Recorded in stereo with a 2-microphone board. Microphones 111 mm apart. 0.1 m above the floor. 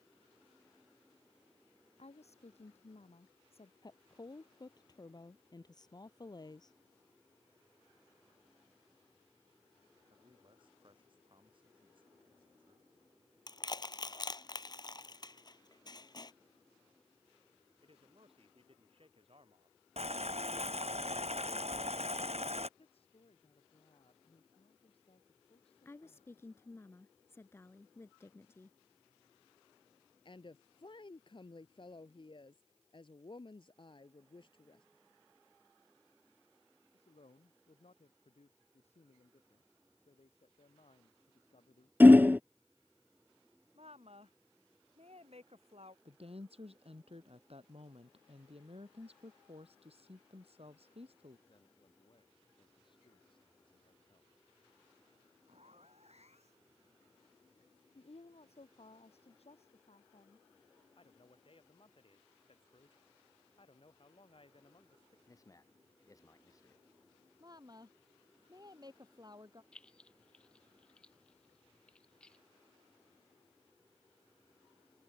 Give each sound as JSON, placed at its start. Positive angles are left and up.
{"t": 2.0, "sound": "a woman speaking", "side_deg": 75}
{"t": 3.8, "sound": "a woman speaking", "side_deg": 40}
{"t": 10.1, "sound": "a man speaking", "side_deg": -50}
{"t": 13.5, "sound": "crushing", "side_deg": 40}
{"t": 17.8, "sound": "a man speaking", "side_deg": -55}
{"t": 20.0, "sound": "boiling", "side_deg": -70}
{"t": 22.8, "sound": "a woman speaking", "side_deg": 60}
{"t": 25.9, "sound": "a woman speaking", "side_deg": 20}
{"t": 30.2, "sound": "a woman speaking", "side_deg": 50}
{"t": 36.9, "sound": "a man speaking", "side_deg": 70}
{"t": 42.0, "sound": "hammering", "side_deg": -15}
{"t": 43.8, "sound": "a woman speaking", "side_deg": -65}
{"t": 46.0, "sound": "a woman speaking", "side_deg": -65}
{"t": 51.5, "sound": "a man speaking", "side_deg": 50}
{"t": 55.5, "sound": "a zipper", "side_deg": -70}
{"t": 58.0, "sound": "a woman speaking", "side_deg": 65}
{"t": 61.0, "sound": "a man speaking", "side_deg": 50}
{"t": 65.3, "sound": "a man speaking", "side_deg": 30}
{"t": 67.4, "sound": "a woman speaking", "side_deg": -35}
{"t": 69.7, "sound": "keys jangling", "side_deg": 10}